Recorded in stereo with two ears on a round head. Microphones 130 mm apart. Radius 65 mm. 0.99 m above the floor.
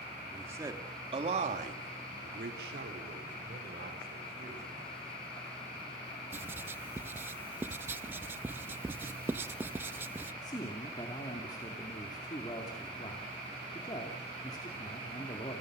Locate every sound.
0.3 s a man speaking: 15° right (ahead or behind), 3 m; by 4.9 s 60° right (ahead or behind), 6 m
6.3 s writing: 15° right (ahead or behind), 0.5 m
10.4 s a man speaking: 30° left (ahead or behind), 2.5 m